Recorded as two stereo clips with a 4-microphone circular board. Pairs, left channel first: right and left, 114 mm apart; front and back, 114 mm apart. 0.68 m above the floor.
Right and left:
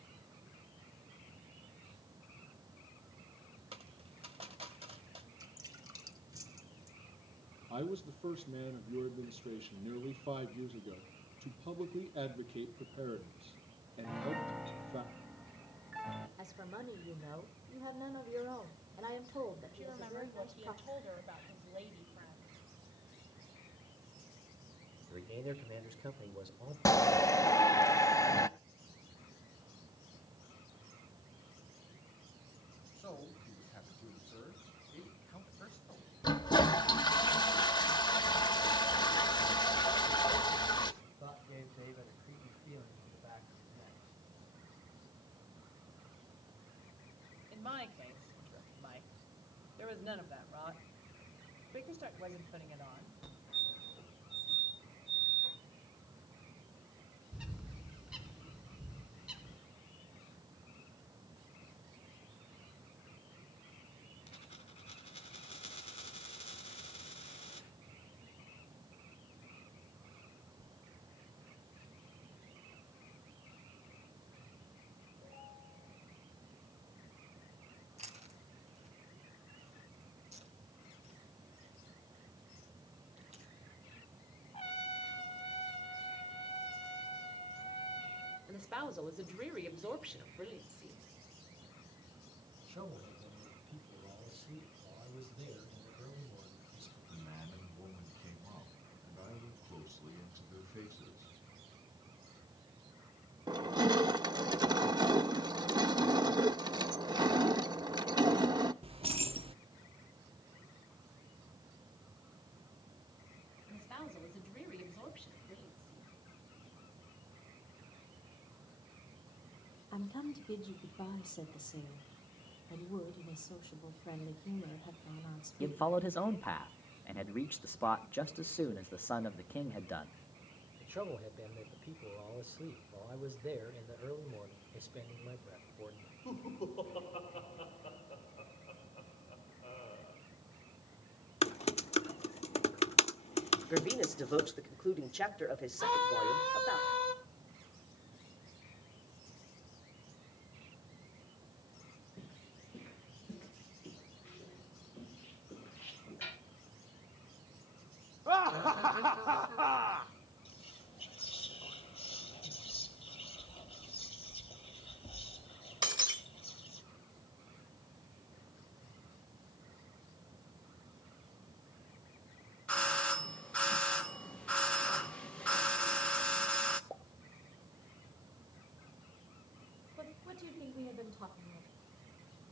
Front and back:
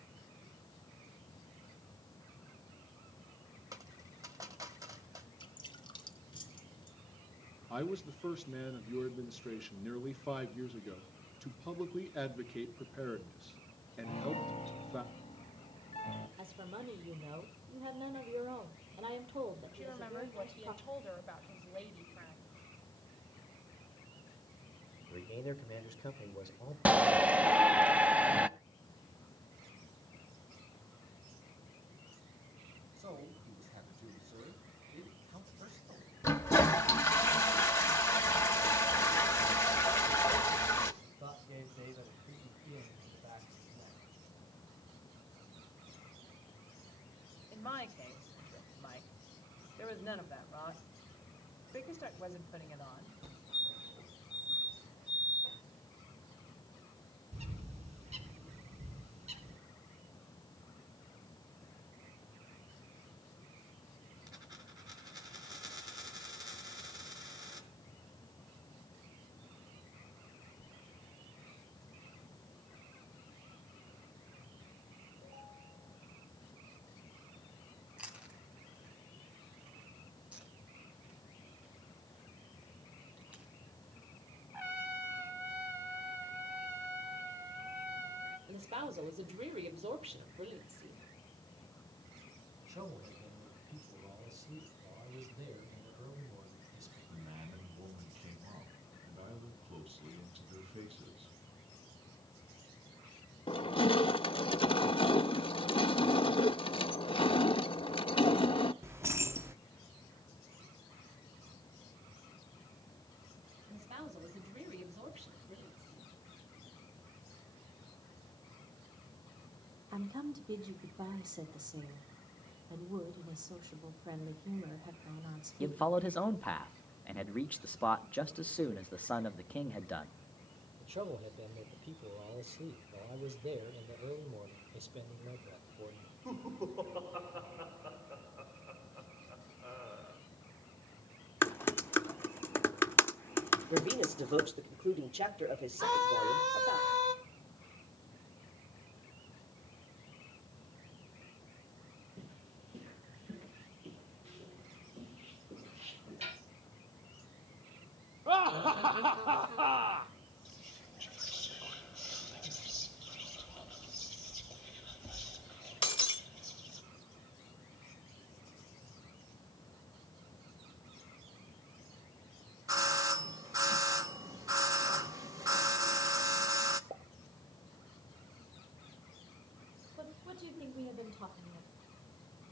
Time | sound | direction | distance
3.7 | a dropped coin | 120° left | 1.7 m
5.4 | dripping | 40° left | 2.5 m
7.7 | a man speaking | 95° left | 1.4 m
14.0 | a piano | 5° left | 1.1 m
16.4 | a woman speaking | 145° left | 2.0 m
19.7 | a woman speaking | 85° left | 3.5 m
25.1 | a man speaking | 55° left | 2.5 m
26.9 | a shout | 115° right | 0.6 m
33.0 | a man speaking | 165° right | 4 m
36.2 | a toilet flushing | 60° right | 1.2 m
41.0 | a man speaking | 140° left | 4.5 m
47.5 | a woman speaking | 65° left | 2.5 m
53.2 | a fire alarm | straight behind | 5.5 m
57.3 | a bird | 175° left | 2 m
64.3 | a dropped coin | 125° right | 4.5 m
70.6 | a whoosh | 175° left | 5.5 m
75.2 | a ringtone | 130° left | 7 m
78.0 | chewing | 100° left | 2.5 m
84.5 | a trumpet | 110° right | 2.5 m
88.5 | a woman speaking | 170° left | 2.5 m
92.6 | a man speaking | 120° left | 5.5 m
97.1 | a man speaking | 155° left | 6 m
103.5 | crushing | 40° left | 0.6 m
108.8 | keys jangling | 115° left | 0.7 m
113.7 | a woman speaking | 170° right | 6 m
119.9 | a woman speaking | 135° right | 2 m
125.6 | a man speaking | 55° right | 1.1 m
130.8 | a man speaking | 165° left | 1.9 m
136.2 | laughter | 115° right | 2.5 m
141.4 | typing on a keyboard | 70° right | 0.7 m
143.7 | a man speaking | 175° left | 2.5 m
145.8 | a scream | 125° left | 4 m
152.2 | footsteps | 165° right | 8 m
158.3 | laughter | 145° left | 1.5 m
160.4 | whispering | 85° right | 1.7 m
165.8 | breaking glass | 40° left | 1.8 m
172.7 | a doorbell | 160° right | 1.0 m
176.9 | a pop | 165° right | 0.9 m
180.0 | a woman speaking | 140° left | 3 m